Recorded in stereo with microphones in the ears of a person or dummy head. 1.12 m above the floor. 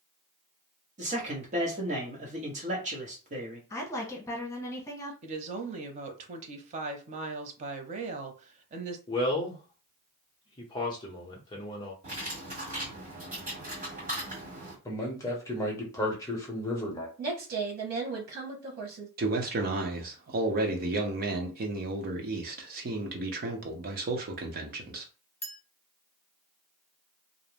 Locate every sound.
1.0 s a man speaking: 40° right (ahead or behind), 1.2 m
3.7 s a woman speaking: 5° left (ahead or behind), 0.9 m
5.2 s a woman speaking: 45° right (ahead or behind), 0.7 m
9.1 s a man speaking: 20° left (ahead or behind), 0.8 m
12.0 s cutlery clinking: 35° right (ahead or behind), 1.7 m
14.8 s a man speaking: 15° left (ahead or behind), 0.9 m
17.2 s a woman speaking: 55° right (ahead or behind), 1.1 m
19.2 s a man speaking: 50° right (ahead or behind), 0.8 m
25.4 s a clink: 10° left (ahead or behind), 0.9 m